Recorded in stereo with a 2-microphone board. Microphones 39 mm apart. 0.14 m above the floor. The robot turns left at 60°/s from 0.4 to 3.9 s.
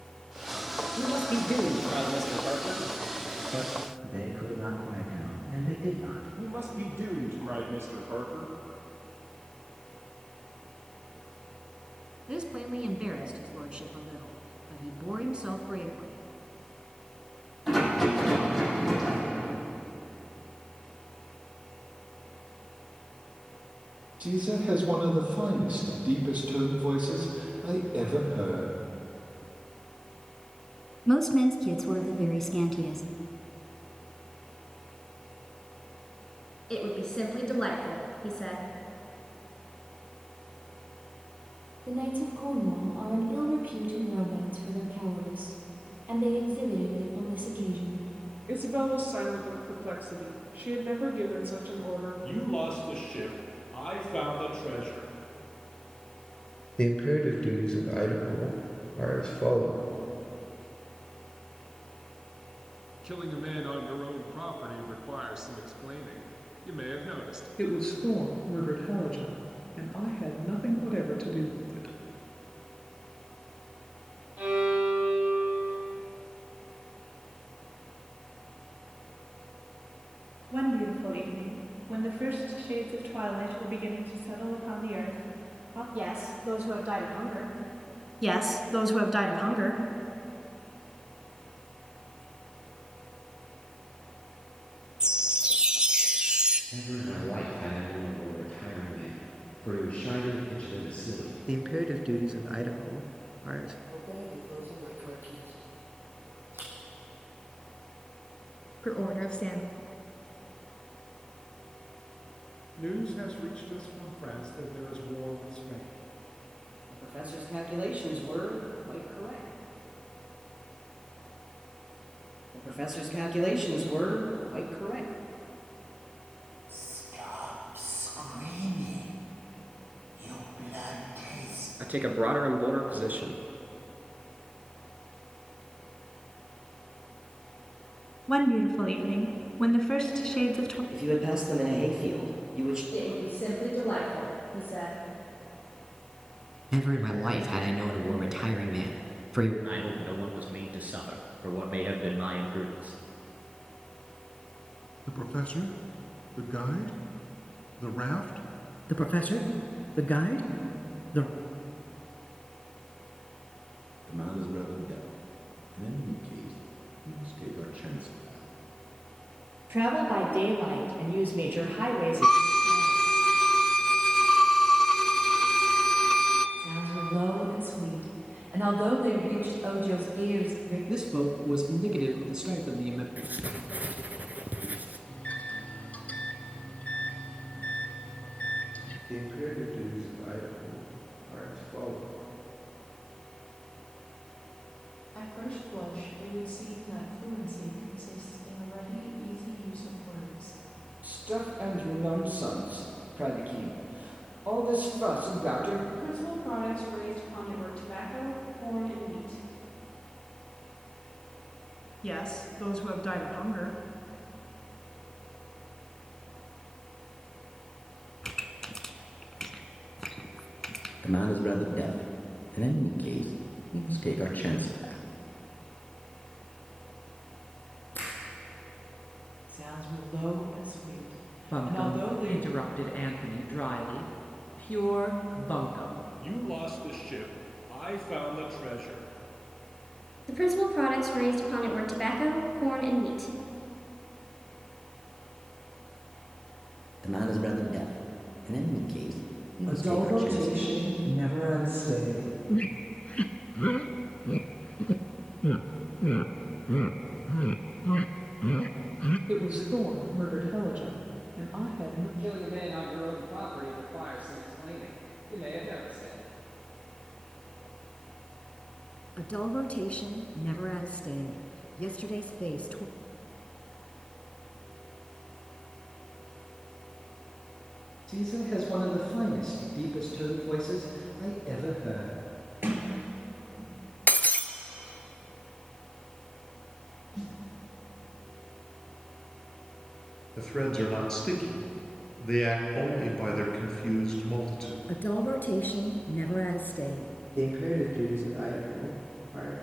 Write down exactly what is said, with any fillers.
You must be doing Prime Minister Hartman. But they could not quiet down, and they did not. You must be doomed, right, Mister Parker? This plainly embarrassed his lordship a little, but he bore himself bravely. Caesar has one of the finest, deepest toned voices I ever heard. Most men's kits were the very scantiest. It would be simply delightful, he said. The Knights of Cornwall are an ill repute in romance for their cowardice, and they exhibited it on this occasion. Isabel was silent with perplexity. She had never given such an order. You lost the ship. I found the treasure. The imperative duties of Idaho are as follows. Killing a man on your own property requires some explaining. You may have noticed. It was Thorn murdered Halligan, and I had nothing whatever to do with it. One beautiful evening, when the first shades of twilight were beginning to settle upon the earth. Oh, yes, those who have died of hunger. Yes, those who have died of hunger. Never in my life had I known of a retirement, for it was shining into the city. The imperative duties of Idaho are as per order of Samuel. News has reached us from France that there is war with Spain. The professor's calculations were quite correct. The professor's calculations were quite correct. Stop screaming. Your blood tastes. I take a broader and bolder position. One beautiful evening, when the first shades of twilight. If you had passed them in a hayfield, you would. It would be simply delightful, he said. Never in my life had I known a more retiring man. For you, I hope no one was made to suffer for what may have been my imprudence. The professor, the guide, the raft. The professor, the guide, the. The man is rather dead. In any case, we must take our chances. Travel by daylight and use major highways. Sounds were low and sweet, and although they reached Ojo's ears, this book was indicative of the strength of the amendment. The imperative duties of Idaho are as follows. At first blush, it would seem that fluency consists in a ready, easy use of words. Stuff and your nonsense, cried the king. All this fuss and doctor. Principal products raised upon it were tobacco, corn, and wheat. Yes, those who have died of hunger. The man is rather deaf. In any case, we must take our chances. Sounds were low and sweet. Bunkum, and although they interrupted Anthony dryly, pure bunkum. You lost the ship. I found the treasure. The principal products raised upon it were tobacco, corn, and wheat. The man is rather deaf. In any case, we must take our chances. Never unstable. It was Thorn who murdered Halligan, and I had no. Killing a man on your own property requires some explaining. You may have never said. A dull rotation, never at a stay. Yesterday's face. Tw- Caesar has one of the finest, deepest toned voices I ever heard. The threads are not sticky. They act only by their confused multitude. A dull rotation, never at a stay. The imperative duties of Idaho are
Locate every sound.
1.0 s a man speaking: 75° left, 3 m; by 2.8 s 40° right, 3 m
3.5 s a man speaking: 75° right (ahead or behind), 4.5 m; by 6.3 s 55° right (ahead or behind), 4.5 m
6.4 s a man speaking: 70° right (ahead or behind), 4.5 m
12.3 s a woman speaking: 30° right (ahead or behind), 1.4 m
17.7 s a rattle: 5° left (ahead or behind), 7 m
24.2 s a man speaking: 45° right (ahead or behind), 4.5 m
31.1 s a woman speaking: 10° left (ahead or behind), 1.1 m
36.7 s a woman speaking: 20° left (ahead or behind), 1.9 m
41.9 s a woman speaking: 50° right (ahead or behind), 3.5 m
48.5 s a woman speaking: 55° right (ahead or behind), 2.5 m
52.2 s a man speaking: 20° left (ahead or behind), 3.5 m
56.8 s a man speaking: 20° left (ahead or behind), 2 m
63.0 s a man speaking: 20° right (ahead or behind), 1.8 m
67.6 s a woman speaking: 20° left (ahead or behind), 2.5 m
74.4 s a violin: 50° right (ahead or behind), 3 m
80.5 s a woman speaking: 60° right (ahead or behind), 3.5 m
85.9 s a woman speaking: 45° right (ahead or behind), 4.5 m
88.2 s a woman speaking: 5° right (ahead or behind), 1.5 m
95.0 s a chime: 25° right (ahead or behind), 0.6 m
96.7 s a man speaking: 35° left (ahead or behind), 2.5 m
101.5 s a man speaking: 25° right (ahead or behind), 1.3 m
103.9 s keys jangling: 75° right (ahead or behind), 4 m
108.8 s a woman speaking: 25° left (ahead or behind), 1.6 m
112.8 s a man speaking: 25° left (ahead or behind), 2.5 m
116.9 s a man speaking: 40° right (ahead or behind), 4 m
122.5 s a man speaking: 10° right (ahead or behind), 3 m
126.7 s whispering: 70° right (ahead or behind), 5 m
131.8 s a man speaking: 50° right (ahead or behind), 1.6 m
138.3 s a woman speaking: 20° left (ahead or behind), 1.2 m
140.9 s a man speaking: 15° right (ahead or behind), 3.5 m
142.9 s a woman speaking: 65° left (ahead or behind), 7.5 m
146.7 s a man speaking: 15° right (ahead or behind), 1.5 m
149.6 s a man speaking: 45° right (ahead or behind), 1.7 m
155.1 s a man speaking: 35° left (ahead or behind), 1.5 m
158.9 s a man speaking: 45° left (ahead or behind), 1.5 m
164.1 s a man speaking: 45° right (ahead or behind), 2.5 m
169.7 s a woman speaking: 60° right (ahead or behind), 3.5 m
172.2 s a violin: 10° left (ahead or behind), 0.6 m
176.6 s a woman speaking: 60° right (ahead or behind), 5 m
180.9 s a man speaking: 25° right (ahead or behind), 1.2 m
183.2 s writing: 50° right (ahead or behind), 1.0 m
185.1 s a microwave: 40° left (ahead or behind), 1.1 m
189.1 s a man speaking: 15° right (ahead or behind), 3.5 m
195.1 s a woman speaking: 30° left (ahead or behind), 5.5 m
201.0 s a man speaking: 40° right (ahead or behind), 3.5 m
205.9 s a woman speaking: 30° left (ahead or behind), 5.5 m
212.0 s a woman speaking: 20° left (ahead or behind), 2.0 m
218.2 s a pop: 10° left (ahead or behind), 1.1 m
221.0 s a man speaking: 50° left (ahead or behind), 2.0 m
227.9 s a finger snap: 50° left (ahead or behind), 5.5 m
229.5 s a woman speaking: 35° right (ahead or behind), 3.5 m
231.5 s a woman speaking: 45° left (ahead or behind), 1.6 m
236.2 s a man speaking: 10° left (ahead or behind), 2.5 m
240.3 s a woman speaking: centre (ahead or behind), 3 m
247.0 s a man speaking: centre (ahead or behind), 3 m
249.7 s a woman speaking: 70° right (ahead or behind), 6 m
252.5 s a squeak: 35° left (ahead or behind), 0.8 m
259.3 s a woman speaking: 45° right (ahead or behind), 4 m
262.2 s a man speaking: 45° right (ahead or behind), 2.5 m
269.2 s a woman speaking: 35° left (ahead or behind), 1.2 m
278.1 s a man speaking: 20° left (ahead or behind), 2.5 m
282.6 s a sliding door: 60° right (ahead or behind), 3 m
284.1 s breaking glass: 50° left (ahead or behind), 0.7 m
287.1 s a snare drum: 10° left (ahead or behind), 7.5 m
290.4 s a man speaking: 15° left (ahead or behind), 3 m
294.9 s a woman speaking: 55° left (ahead or behind), 1.7 m
297.4 s a man speaking: 75° right (ahead or behind), 6 m